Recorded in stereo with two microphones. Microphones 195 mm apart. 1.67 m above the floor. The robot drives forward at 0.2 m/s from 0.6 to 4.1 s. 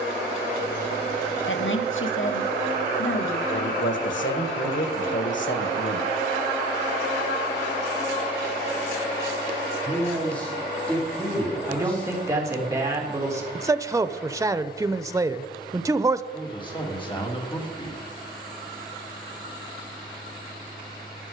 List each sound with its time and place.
1.4 s a woman speaking: 85° left, 1.3 m; by 3.4 s 75° left (ahead or behind), 1.4 m
3.5 s a man speaking: 75° left (ahead or behind), 1.6 m
9.8 s a man speaking: 5° left (ahead or behind), 4 m
11.7 s a man speaking: 15° right (ahead or behind), 3.5 m
13.6 s a man speaking: 15° right (ahead or behind), 0.6 m
16.3 s a man speaking: 25° left (ahead or behind), 3 m